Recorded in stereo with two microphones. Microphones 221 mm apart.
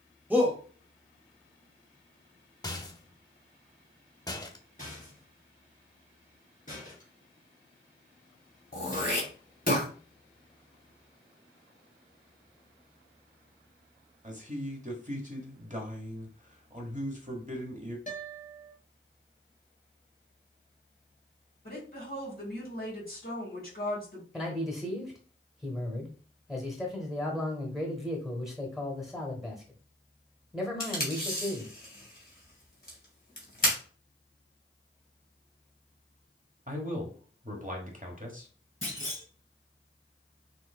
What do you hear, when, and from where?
0.3 s a shout: 10° right (ahead or behind), 0.9 m
2.6 s a rattle: 15° left (ahead or behind), 0.6 m
4.8 s a rattle: 35° left (ahead or behind), 3 m
8.7 s throat clearing: 40° left (ahead or behind), 1.8 m
14.2 s a man speaking: 35° right (ahead or behind), 1.2 m
18.1 s a guitar: 35° left (ahead or behind), 0.9 m
21.6 s a woman speaking: 45° left (ahead or behind), 2.5 m
24.3 s a man speaking: centre (ahead or behind), 1.2 m
30.8 s tape being pulled: 40° left (ahead or behind), 2 m
36.7 s a man speaking: 35° right (ahead or behind), 1.3 m
38.8 s a clunk: 60° left (ahead or behind), 3 m